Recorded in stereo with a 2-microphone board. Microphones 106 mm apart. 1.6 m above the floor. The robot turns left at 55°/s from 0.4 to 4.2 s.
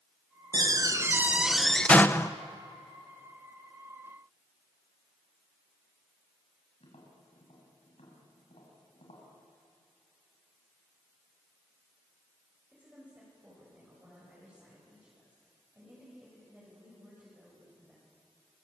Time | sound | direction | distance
0.5 | a door slam | 120° right | 0.7 m
6.8 | tapping | 75° left (ahead or behind) | 8 m
12.7 | a woman speaking | 15° right (ahead or behind) | 7.5 m